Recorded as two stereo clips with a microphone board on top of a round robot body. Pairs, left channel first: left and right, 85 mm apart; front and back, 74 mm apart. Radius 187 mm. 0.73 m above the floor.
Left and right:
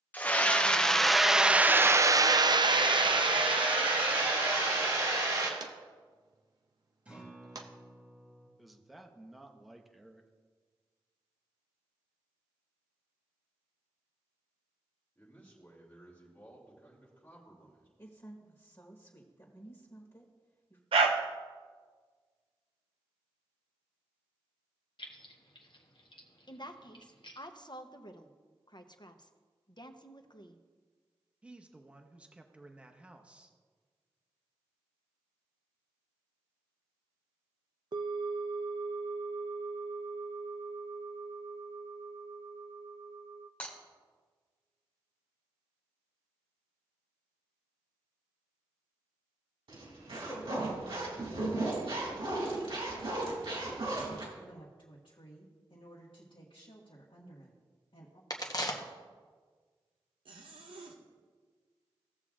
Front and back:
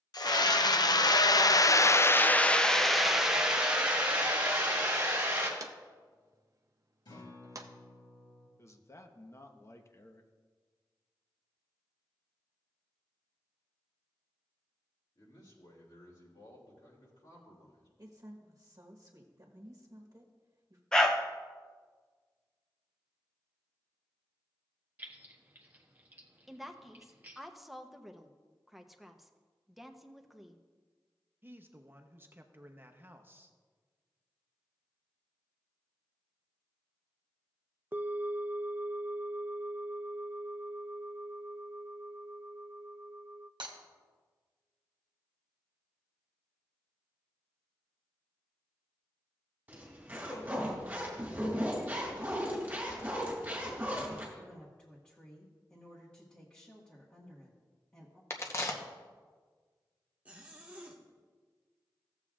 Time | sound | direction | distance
0.1 | a scream | 20° left | 1.2 m
5.6 | a drawer | 135° right | 0.5 m
7.0 | a guitar | 15° right | 4 m
8.6 | a man speaking | straight ahead | 1.1 m
15.2 | a man speaking | 20° left | 2.5 m
18.0 | a woman speaking | 140° left | 1.3 m
20.9 | a dog barking | 80° right | 0.6 m
25.0 | keys jangling | 115° left | 1.0 m
26.5 | a woman speaking | 95° left | 0.9 m
31.4 | a man speaking | 155° right | 1.0 m
37.9 | a bell | 115° right | 0.5 m
43.6 | breaking glass | 165° left | 0.9 m
49.7 | a zipper | 110° right | 2.5 m
54.4 | a woman speaking | 75° left | 1.4 m
58.3 | a crack | 50° left | 1.1 m
60.2 | a zipper | 110° right | 0.7 m